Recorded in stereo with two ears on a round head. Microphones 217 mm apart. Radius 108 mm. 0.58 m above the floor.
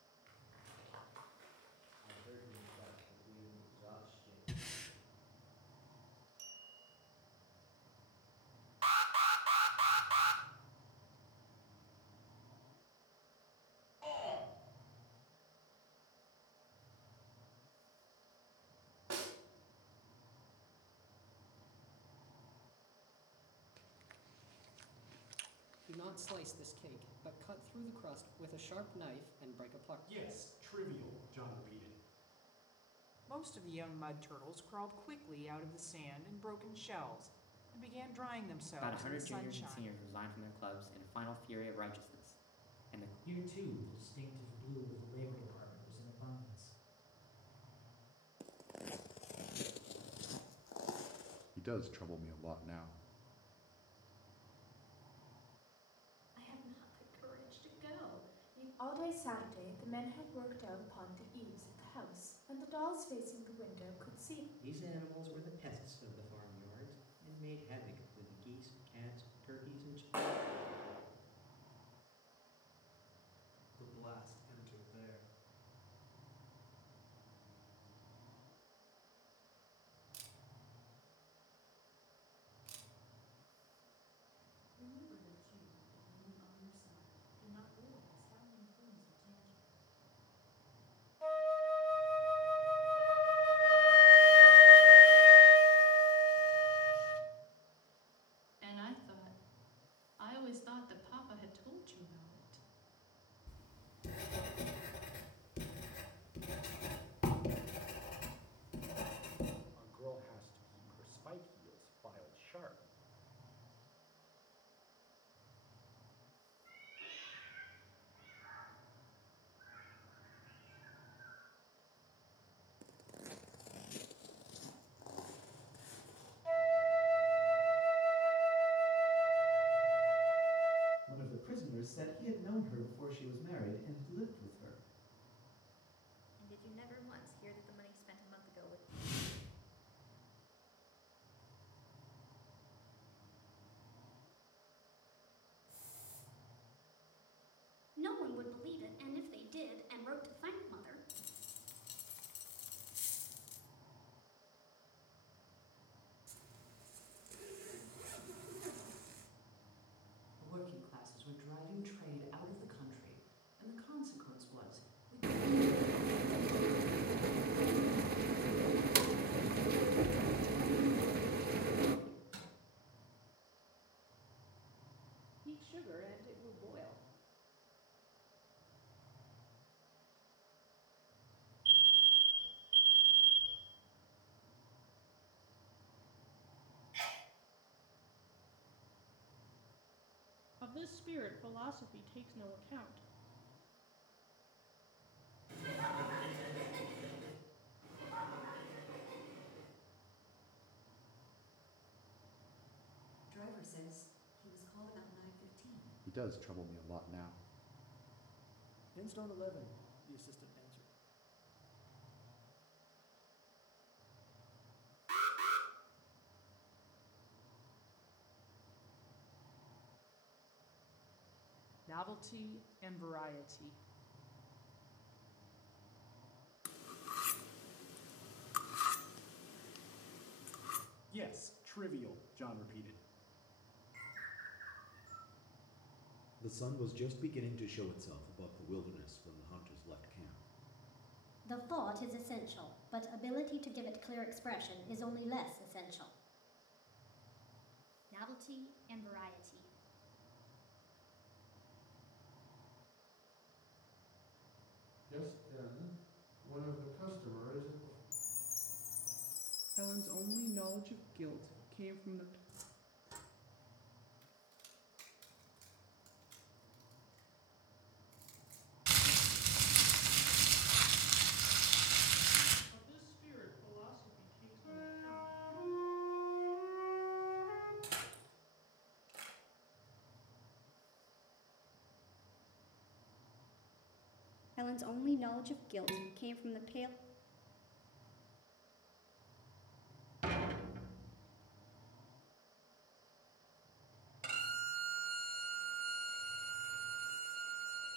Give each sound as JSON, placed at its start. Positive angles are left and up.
{"t": 0.3, "sound": "footsteps", "side_deg": -40, "distance_m": 5.5}
{"t": 2.0, "sound": "a man speaking", "side_deg": -25, "distance_m": 3.0}
{"t": 4.5, "sound": "breathing", "side_deg": 0, "distance_m": 2.0}
{"t": 6.4, "sound": "a clink", "side_deg": -70, "distance_m": 4.0}
{"t": 8.8, "sound": "an alarm", "side_deg": -25, "distance_m": 1.5}
{"t": 14.0, "sound": "a shout", "side_deg": 0, "distance_m": 5.0}
{"t": 19.1, "sound": "a snare drum", "side_deg": -70, "distance_m": 4.0}
{"t": 23.8, "sound": "chewing", "side_deg": -40, "distance_m": 0.6}
{"t": 25.9, "sound": "a man speaking", "side_deg": -25, "distance_m": 1.1}
{"t": 30.1, "sound": "a man speaking", "side_deg": -80, "distance_m": 5.0}
{"t": 33.3, "sound": "a woman speaking", "side_deg": 0, "distance_m": 1.3}
{"t": 38.8, "sound": "a man speaking", "side_deg": 30, "distance_m": 1.3}
{"t": 43.2, "sound": "a man speaking", "side_deg": 55, "distance_m": 3.5}
{"t": 48.4, "sound": "footsteps", "side_deg": -25, "distance_m": 0.6}
{"t": 51.6, "sound": "a man speaking", "side_deg": -5, "distance_m": 0.7}
{"t": 56.4, "sound": "a woman speaking", "side_deg": -55, "distance_m": 5.5}
{"t": 58.8, "sound": "a woman speaking", "side_deg": 15, "distance_m": 2.5}
{"t": 64.6, "sound": "a man speaking", "side_deg": -35, "distance_m": 4.0}
{"t": 70.1, "sound": "a clap", "side_deg": -10, "distance_m": 6.0}
{"t": 73.8, "sound": "a man speaking", "side_deg": 45, "distance_m": 4.5}
{"t": 80.1, "sound": "a camera shutter", "side_deg": -70, "distance_m": 1.7}
{"t": 84.8, "sound": "a woman speaking", "side_deg": -20, "distance_m": 7.5}
{"t": 91.2, "sound": "a flute", "side_deg": 0, "distance_m": 1.0}
{"t": 93.0, "sound": "a flute", "side_deg": 50, "distance_m": 1.5}
{"t": 98.6, "sound": "a woman speaking", "side_deg": -55, "distance_m": 2.5}
{"t": 103.5, "sound": "writing", "side_deg": 35, "distance_m": 2.5}
{"t": 109.8, "sound": "a man speaking", "side_deg": -5, "distance_m": 1.7}
{"t": 116.7, "sound": "a cat meowing", "side_deg": -75, "distance_m": 5.0}
{"t": 122.8, "sound": "footsteps", "side_deg": -45, "distance_m": 0.7}
{"t": 126.5, "sound": "a flute", "side_deg": -5, "distance_m": 1.6}
{"t": 131.1, "sound": "a man speaking", "side_deg": 25, "distance_m": 7.0}
{"t": 136.4, "sound": "a woman speaking", "side_deg": 50, "distance_m": 1.7}
{"t": 138.9, "sound": "a whoosh", "side_deg": 85, "distance_m": 3.5}
{"t": 145.7, "sound": "a hiss", "side_deg": -5, "distance_m": 7.0}
{"t": 148.0, "sound": "a woman speaking", "side_deg": -55, "distance_m": 2.5}
{"t": 151.1, "sound": "a dropped coin", "side_deg": 45, "distance_m": 1.1}
{"t": 156.3, "sound": "a zipper", "side_deg": -40, "distance_m": 1.3}
{"t": 160.4, "sound": "a woman speaking", "side_deg": -75, "distance_m": 5.0}
{"t": 165.2, "sound": "dishes clattering", "side_deg": -40, "distance_m": 0.8}
{"t": 172.1, "sound": "a microwave", "side_deg": -60, "distance_m": 8.0}
{"t": 175.4, "sound": "a woman speaking", "side_deg": -20, "distance_m": 1.1}
{"t": 181.7, "sound": "a fire alarm", "side_deg": -40, "distance_m": 4.5}
{"t": 186.9, "sound": "a sneeze", "side_deg": -60, "distance_m": 1.6}
{"t": 190.6, "sound": "a woman speaking", "side_deg": -25, "distance_m": 0.8}
{"t": 195.5, "sound": "laughter", "side_deg": -45, "distance_m": 4.0}
{"t": 197.8, "sound": "laughter", "side_deg": -75, "distance_m": 3.0}
{"t": 203.3, "sound": "a woman speaking", "side_deg": 60, "distance_m": 6.5}
{"t": 206.1, "sound": "a man speaking", "side_deg": -15, "distance_m": 0.8}
{"t": 208.9, "sound": "a man speaking", "side_deg": 25, "distance_m": 1.1}
{"t": 215.1, "sound": "an alarm", "side_deg": -45, "distance_m": 1.9}
{"t": 221.9, "sound": "a woman speaking", "side_deg": 15, "distance_m": 0.8}
{"t": 226.7, "sound": "cutlery clinking", "side_deg": 60, "distance_m": 0.8}
{"t": 231.1, "sound": "a man speaking", "side_deg": 10, "distance_m": 1.3}
{"t": 233.9, "sound": "a bird", "side_deg": -35, "distance_m": 2.5}
{"t": 236.4, "sound": "a man speaking", "side_deg": 35, "distance_m": 1.1}
{"t": 241.4, "sound": "a woman speaking", "side_deg": 15, "distance_m": 1.6}
{"t": 248.1, "sound": "a woman speaking", "side_deg": -35, "distance_m": 1.3}
{"t": 255.1, "sound": "a man speaking", "side_deg": -45, "distance_m": 6.0}
{"t": 258.1, "sound": "a chime", "side_deg": 25, "distance_m": 0.6}
{"t": 259.8, "sound": "a woman speaking", "side_deg": -35, "distance_m": 0.8}
{"t": 262.5, "sound": "a cupboard door", "side_deg": -15, "distance_m": 1.3}
{"t": 264.2, "sound": "a crack", "side_deg": -75, "distance_m": 3.5}
{"t": 268.9, "sound": "crumpling", "side_deg": -75, "distance_m": 1.3}
{"t": 272.7, "sound": "a woman speaking", "side_deg": 40, "distance_m": 5.5}
{"t": 274.6, "sound": "a flute", "side_deg": 75, "distance_m": 5.5}
{"t": 277.8, "sound": "crushing", "side_deg": -40, "distance_m": 3.5}
{"t": 284.6, "sound": "a woman speaking", "side_deg": 30, "distance_m": 0.9}
{"t": 285.9, "sound": "dishes clattering", "side_deg": -30, "distance_m": 0.9}
{"t": 290.2, "sound": "dishes clattering", "side_deg": -35, "distance_m": 2.0}
{"t": 294.2, "sound": "a violin", "side_deg": -35, "distance_m": 1.8}